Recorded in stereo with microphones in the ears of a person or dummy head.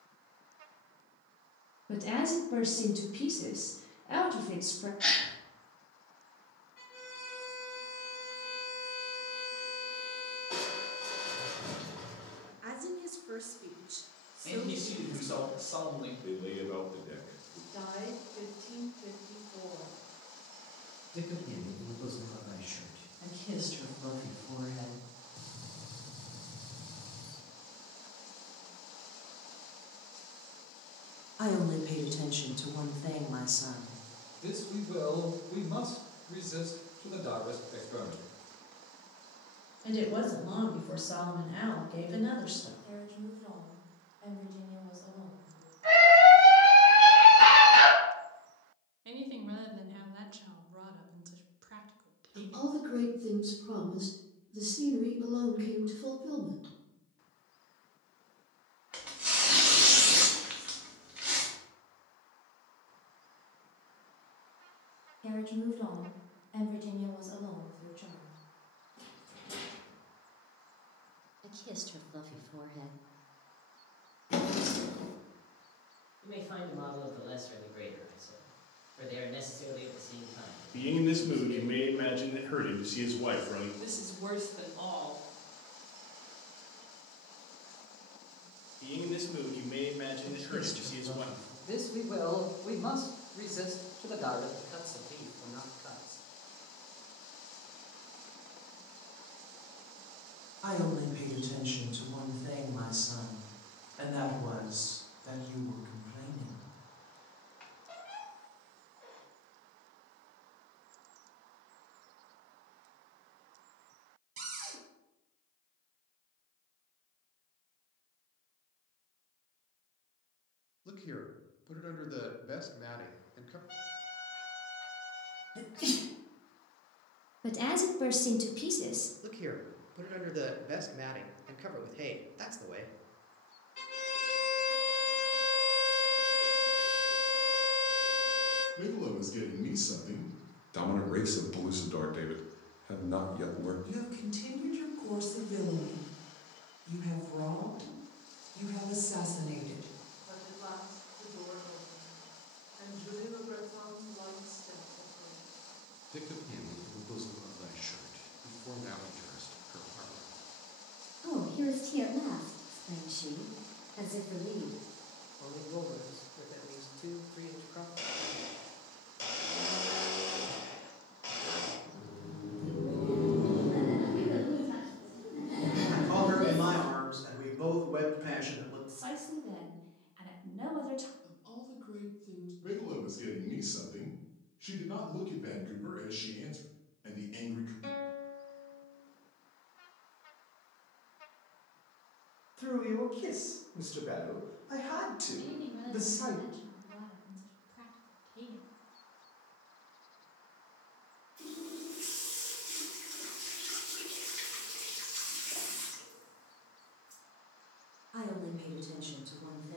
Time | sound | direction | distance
1.9 | a woman speaking | 35° left (ahead or behind) | 0.7 m
5.0 | a gasp | centre (ahead or behind) | 0.6 m
6.8 | a violin | 5° left (ahead or behind) | 2 m
10.5 | crushing | 10° left (ahead or behind) | 1.3 m
12.6 | a woman speaking | 60° right (ahead or behind) | 0.6 m
14.4 | a man speaking | 25° left (ahead or behind) | 1.4 m
16.2 | a man speaking | 10° left (ahead or behind) | 0.8 m
17.7 | a woman speaking | 25° left (ahead or behind) | 2 m
21.1 | a man speaking | 60° left (ahead or behind) | 1.6 m
23.2 | a woman speaking | centre (ahead or behind) | 1.9 m
25.4 | a gunshot | 20° left (ahead or behind) | 0.6 m
31.4 | a woman speaking | 80° left | 0.9 m
34.4 | a man speaking | 60° left (ahead or behind) | 1.5 m
39.8 | a woman speaking | 25° left (ahead or behind) | 1.3 m
42.8 | a woman speaking | 25° left (ahead or behind) | 2 m
45.8 | a scream | 40° right (ahead or behind) | 1.4 m
49.0 | a woman speaking | 75° right (ahead or behind) | 0.6 m
52.3 | a woman speaking | 45° right (ahead or behind) | 2 m
58.9 | tearing paper | 5° right (ahead or behind) | 0.7 m
65.2 | a woman speaking | 45° left (ahead or behind) | 1.4 m
69.0 | a rattle | 30° left (ahead or behind) | 1.2 m
71.4 | a woman speaking | 30° right (ahead or behind) | 0.6 m
74.3 | a drawer | 45° left (ahead or behind) | 0.6 m
76.2 | a man speaking | 25° left (ahead or behind) | 1.9 m
80.7 | a man speaking | 55° left (ahead or behind) | 0.5 m
83.8 | a woman speaking | 45° right (ahead or behind) | 0.9 m
88.8 | a man speaking | 50° left (ahead or behind) | 0.8 m
90.2 | a woman speaking | 5° right (ahead or behind) | 0.8 m
91.7 | a man speaking | 10° left (ahead or behind) | 0.9 m
94.6 | a man speaking | 5° left (ahead or behind) | 0.9 m
100.6 | a woman speaking | 10° right (ahead or behind) | 2 m
107.6 | a squeak | 10° left (ahead or behind) | 1.0 m
114.4 | a cupboard door | 50° right (ahead or behind) | 0.8 m
120.8 | a man speaking | 25° left (ahead or behind) | 0.6 m
123.7 | a trumpet | 65° left (ahead or behind) | 1.2 m
125.5 | a sneeze | 25° left (ahead or behind) | 0.8 m
127.4 | a woman speaking | 15° left (ahead or behind) | 0.5 m
129.2 | a man speaking | 50° right (ahead or behind) | 0.5 m
133.8 | a violin | 50° left (ahead or behind) | 0.7 m
138.8 | a man speaking | 75° left (ahead or behind) | 1.7 m
140.7 | a man speaking | 50° left (ahead or behind) | 0.5 m
143.8 | a woman speaking | 75° left (ahead or behind) | 2 m
150.3 | a woman speaking | 45° left (ahead or behind) | 1.8 m
156.1 | a man speaking | 5° right (ahead or behind) | 0.7 m
161.2 | a woman speaking | 20° left (ahead or behind) | 1.0 m
165.4 | a man speaking | 30° left (ahead or behind) | 0.6 m
168.0 | a blender | 10° left (ahead or behind) | 0.9 m
171.9 | laughter | 40° left (ahead or behind) | 0.6 m
175.9 | a man speaking | 20° right (ahead or behind) | 1.7 m
178.9 | a woman speaking | 30° right (ahead or behind) | 0.9 m
181.2 | a woman speaking | 35° left (ahead or behind) | 1.6 m
182.6 | a man speaking | 35° left (ahead or behind) | 1.3 m
187.8 | a guitar | 40° left (ahead or behind) | 1.3 m
192.6 | a man speaking | 75° left (ahead or behind) | 1.5 m
195.4 | a woman speaking | 40° left (ahead or behind) | 1.5 m
201.4 | a running tap | 5° right (ahead or behind) | 2 m
208.1 | a woman speaking | 50° right (ahead or behind) | 1.8 m